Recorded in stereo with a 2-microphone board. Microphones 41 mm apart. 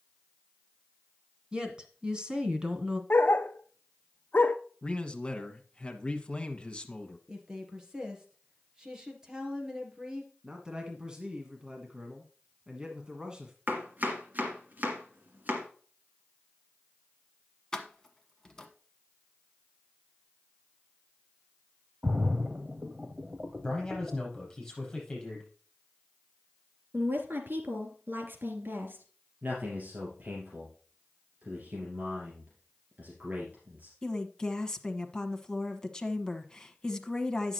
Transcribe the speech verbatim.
Yet you say you don't know Rena's letter had reflamed his smolder. If they persist, she should tell him in a brief... Not that I can perceive, replied the colonel, and yet with the rush of... Drawing out his notebook, he swiftly figured, when with my people, like Spain best. Nothing is so painful to the human mind as a great... He lay gasping upon the floor of the chamber, his great eyes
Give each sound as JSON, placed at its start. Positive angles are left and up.
{"t": 1.5, "sound": "a woman speaking", "side_deg": -20, "distance_m": 1.6}
{"t": 3.1, "sound": "a dog barking", "side_deg": 50, "distance_m": 0.8}
{"t": 4.8, "sound": "a man speaking", "side_deg": 25, "distance_m": 1.3}
{"t": 7.3, "sound": "a woman speaking", "side_deg": -15, "distance_m": 2.5}
{"t": 10.4, "sound": "a man speaking", "side_deg": -20, "distance_m": 1.4}
{"t": 13.7, "sound": "chopping", "side_deg": -45, "distance_m": 2.0}
{"t": 17.7, "sound": "keys jangling", "side_deg": 15, "distance_m": 1.1}
{"t": 22.0, "sound": "a splash", "side_deg": -25, "distance_m": 1.0}
{"t": 23.6, "sound": "a man speaking", "side_deg": 15, "distance_m": 5.5}
{"t": 26.9, "sound": "a woman speaking", "side_deg": -55, "distance_m": 2.5}
{"t": 29.4, "sound": "a man speaking", "side_deg": -40, "distance_m": 3.0}
{"t": 34.0, "sound": "a woman speaking", "side_deg": 20, "distance_m": 1.1}